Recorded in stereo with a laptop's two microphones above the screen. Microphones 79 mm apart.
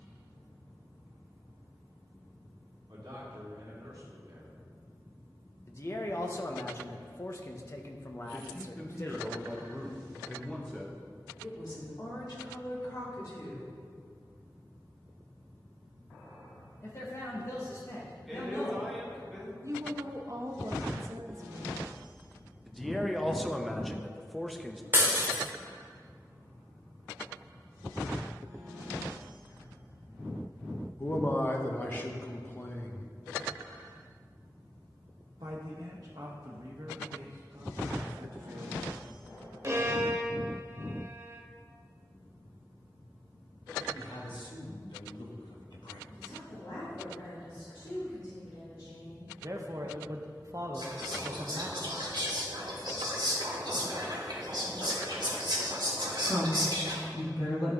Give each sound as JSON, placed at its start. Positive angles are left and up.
{"t": 2.9, "sound": "a man speaking", "side_deg": -65, "distance_m": 2.0}
{"t": 5.7, "sound": "a man speaking", "side_deg": 35, "distance_m": 0.7}
{"t": 8.3, "sound": "a man speaking", "side_deg": 15, "distance_m": 0.9}
{"t": 11.4, "sound": "a woman speaking", "side_deg": 60, "distance_m": 2.5}
{"t": 16.8, "sound": "a man speaking", "side_deg": 35, "distance_m": 1.1}
{"t": 18.3, "sound": "a man speaking", "side_deg": 0, "distance_m": 1.1}
{"t": 19.6, "sound": "a woman speaking", "side_deg": -40, "distance_m": 0.9}
{"t": 22.7, "sound": "a man speaking", "side_deg": 5, "distance_m": 0.7}
{"t": 24.9, "sound": "breaking glass", "side_deg": -30, "distance_m": 0.9}
{"t": 31.0, "sound": "a man speaking", "side_deg": 25, "distance_m": 0.6}
{"t": 35.4, "sound": "a man speaking", "side_deg": -55, "distance_m": 1.0}
{"t": 39.6, "sound": "a violin", "side_deg": -40, "distance_m": 0.8}
{"t": 43.9, "sound": "a man speaking", "side_deg": 75, "distance_m": 1.1}
{"t": 46.1, "sound": "a woman speaking", "side_deg": 75, "distance_m": 2.5}
{"t": 49.4, "sound": "a man speaking", "side_deg": -40, "distance_m": 0.7}
{"t": 50.8, "sound": "whispering", "side_deg": -65, "distance_m": 1.5}
{"t": 56.2, "sound": "a woman speaking", "side_deg": 75, "distance_m": 3.0}